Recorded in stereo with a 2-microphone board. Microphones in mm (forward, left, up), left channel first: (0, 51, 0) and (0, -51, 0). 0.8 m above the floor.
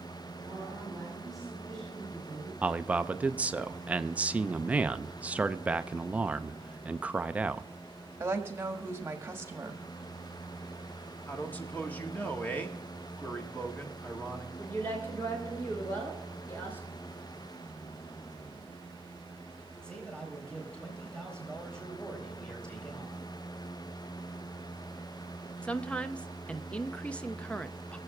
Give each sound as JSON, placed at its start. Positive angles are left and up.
{"t": 0.5, "sound": "a woman speaking", "side_deg": 0, "distance_m": 7.0}
{"t": 2.6, "sound": "a man speaking", "side_deg": -10, "distance_m": 0.5}
{"t": 8.2, "sound": "a woman speaking", "side_deg": -25, "distance_m": 1.7}
{"t": 11.3, "sound": "a man speaking", "side_deg": 15, "distance_m": 1.7}
{"t": 14.6, "sound": "a woman speaking", "side_deg": 20, "distance_m": 3.5}
{"t": 19.8, "sound": "a man speaking", "side_deg": 10, "distance_m": 4.0}
{"t": 25.6, "sound": "a woman speaking", "side_deg": 15, "distance_m": 0.6}